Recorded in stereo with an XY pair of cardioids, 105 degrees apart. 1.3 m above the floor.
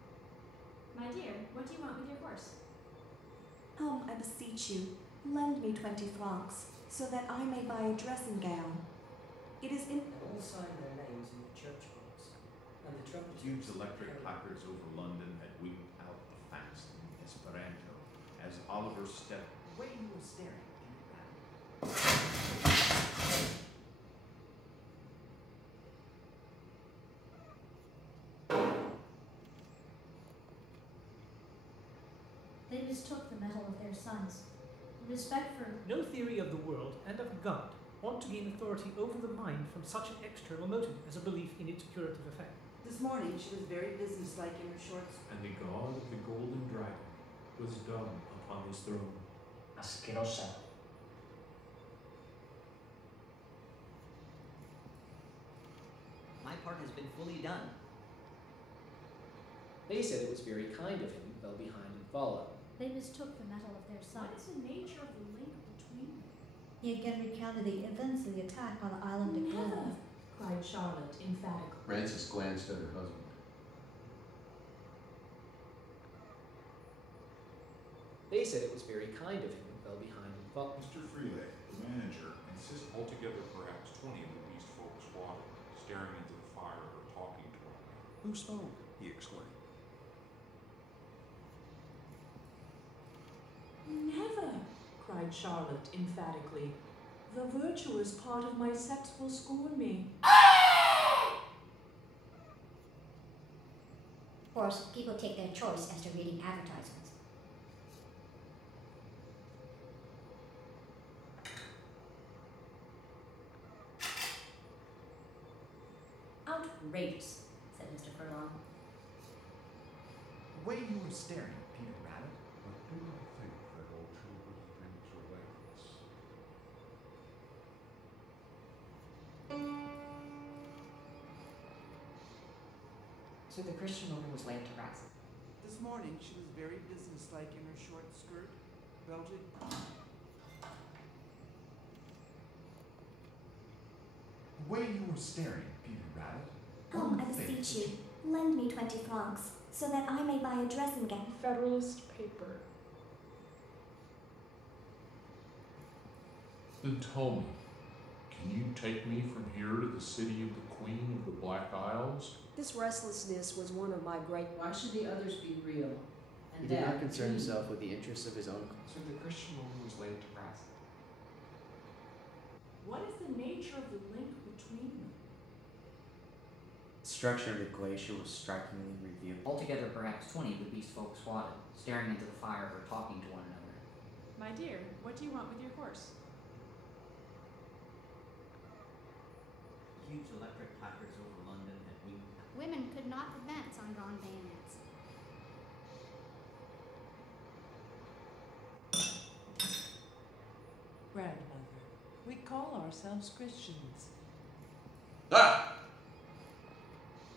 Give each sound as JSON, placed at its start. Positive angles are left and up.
{"t": 0.9, "sound": "a woman speaking", "azimuth_deg": 40, "distance_m": 1.1}
{"t": 3.8, "sound": "a woman speaking", "azimuth_deg": -10, "distance_m": 0.7}
{"t": 10.1, "sound": "a man speaking", "azimuth_deg": 65, "distance_m": 1.3}
{"t": 13.3, "sound": "a man speaking", "azimuth_deg": 70, "distance_m": 0.9}
{"t": 19.7, "sound": "a man speaking", "azimuth_deg": 55, "distance_m": 1.1}
{"t": 21.8, "sound": "scissors", "azimuth_deg": 5, "distance_m": 1.1}
{"t": 28.5, "sound": "an explosion", "azimuth_deg": -35, "distance_m": 0.7}
{"t": 32.7, "sound": "a woman speaking", "azimuth_deg": 65, "distance_m": 1.3}
{"t": 35.9, "sound": "a man speaking", "azimuth_deg": -30, "distance_m": 0.7}
{"t": 42.8, "sound": "a woman speaking", "azimuth_deg": 15, "distance_m": 0.9}
{"t": 45.3, "sound": "a man speaking", "azimuth_deg": 60, "distance_m": 1.1}
{"t": 49.8, "sound": "a man speaking", "azimuth_deg": 35, "distance_m": 1.0}
{"t": 56.4, "sound": "a man speaking", "azimuth_deg": 35, "distance_m": 0.7}
{"t": 59.9, "sound": "a man speaking", "azimuth_deg": 35, "distance_m": 1.0}
{"t": 62.8, "sound": "a woman speaking", "azimuth_deg": 15, "distance_m": 0.6}
{"t": 64.1, "sound": "a woman speaking", "azimuth_deg": 40, "distance_m": 1.0}
{"t": 66.8, "sound": "a woman speaking", "azimuth_deg": -60, "distance_m": 0.8}
{"t": 69.2, "sound": "a woman speaking", "azimuth_deg": 60, "distance_m": 1.1}
{"t": 71.9, "sound": "a man speaking", "azimuth_deg": 45, "distance_m": 1.3}
{"t": 78.3, "sound": "a man speaking", "azimuth_deg": -50, "distance_m": 0.7}
{"t": 80.8, "sound": "a man speaking", "azimuth_deg": 65, "distance_m": 1.2}
{"t": 82.9, "sound": "a man speaking", "azimuth_deg": -65, "distance_m": 0.6}
{"t": 88.2, "sound": "a man speaking", "azimuth_deg": 15, "distance_m": 0.6}
{"t": 93.9, "sound": "a woman speaking", "azimuth_deg": 25, "distance_m": 1.1}
{"t": 100.2, "sound": "a scream", "azimuth_deg": 10, "distance_m": 1.4}
{"t": 104.5, "sound": "a woman speaking", "azimuth_deg": -70, "distance_m": 0.9}
{"t": 111.4, "sound": "cutlery clinking", "azimuth_deg": 10, "distance_m": 1.2}
{"t": 114.0, "sound": "a camera shutter", "azimuth_deg": 45, "distance_m": 1.0}
{"t": 116.5, "sound": "a woman speaking", "azimuth_deg": 35, "distance_m": 1.3}
{"t": 120.5, "sound": "a man speaking", "azimuth_deg": -50, "distance_m": 0.8}
{"t": 122.6, "sound": "a man speaking", "azimuth_deg": -65, "distance_m": 0.8}
{"t": 129.5, "sound": "a piano", "azimuth_deg": -55, "distance_m": 0.5}
{"t": 133.5, "sound": "a man speaking", "azimuth_deg": 20, "distance_m": 1.4}
{"t": 135.6, "sound": "a woman speaking", "azimuth_deg": -60, "distance_m": 0.6}
{"t": 139.5, "sound": "a squeak", "azimuth_deg": -65, "distance_m": 0.5}
{"t": 144.6, "sound": "a man speaking", "azimuth_deg": 15, "distance_m": 1.4}
{"t": 146.9, "sound": "a woman speaking", "azimuth_deg": 15, "distance_m": 1.0}
{"t": 151.3, "sound": "a woman speaking", "azimuth_deg": -30, "distance_m": 0.8}
{"t": 156.8, "sound": "a man speaking", "azimuth_deg": 0, "distance_m": 1.0}
{"t": 162.6, "sound": "a woman speaking", "azimuth_deg": -45, "distance_m": 0.5}
{"t": 164.6, "sound": "a woman speaking", "azimuth_deg": 60, "distance_m": 1.3}
{"t": 166.6, "sound": "a man speaking", "azimuth_deg": -35, "distance_m": 0.6}
{"t": 168.9, "sound": "a man speaking", "azimuth_deg": 40, "distance_m": 1.3}
{"t": 172.8, "sound": "a woman speaking", "azimuth_deg": 10, "distance_m": 1.0}
{"t": 177.0, "sound": "a man speaking", "azimuth_deg": -5, "distance_m": 0.6}
{"t": 179.4, "sound": "a man speaking", "azimuth_deg": 60, "distance_m": 0.7}
{"t": 184.4, "sound": "a woman speaking", "azimuth_deg": -60, "distance_m": 0.6}
{"t": 190.0, "sound": "a man speaking", "azimuth_deg": 15, "distance_m": 1.5}
{"t": 192.5, "sound": "a woman speaking", "azimuth_deg": 30, "distance_m": 0.6}
{"t": 198.9, "sound": "a rattle", "azimuth_deg": -30, "distance_m": 0.8}
{"t": 201.1, "sound": "a woman speaking", "azimuth_deg": 60, "distance_m": 0.5}
{"t": 205.3, "sound": "a shout", "azimuth_deg": -25, "distance_m": 0.7}